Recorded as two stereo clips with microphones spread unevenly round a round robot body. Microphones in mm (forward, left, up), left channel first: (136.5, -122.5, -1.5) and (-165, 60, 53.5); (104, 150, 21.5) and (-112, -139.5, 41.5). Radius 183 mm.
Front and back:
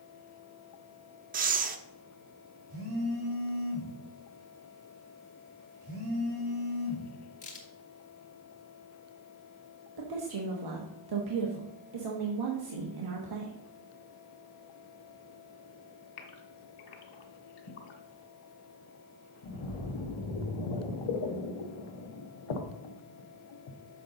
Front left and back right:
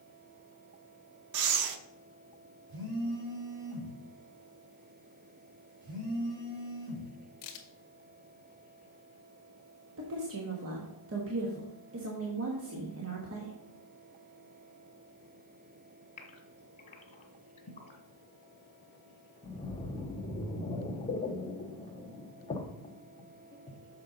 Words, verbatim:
But this dream of love, though beautiful, is only one scene in our play.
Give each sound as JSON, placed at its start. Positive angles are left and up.
{"t": 1.3, "sound": "breathing", "azimuth_deg": -155, "distance_m": 0.6}
{"t": 2.7, "sound": "a phone buzzing", "azimuth_deg": -155, "distance_m": 3.5}
{"t": 7.4, "sound": "a crack", "azimuth_deg": 30, "distance_m": 1.7}
{"t": 10.0, "sound": "a woman speaking", "azimuth_deg": 180, "distance_m": 1.2}
{"t": 16.2, "sound": "a gasp", "azimuth_deg": -20, "distance_m": 1.9}
{"t": 19.4, "sound": "a splash", "azimuth_deg": -20, "distance_m": 1.0}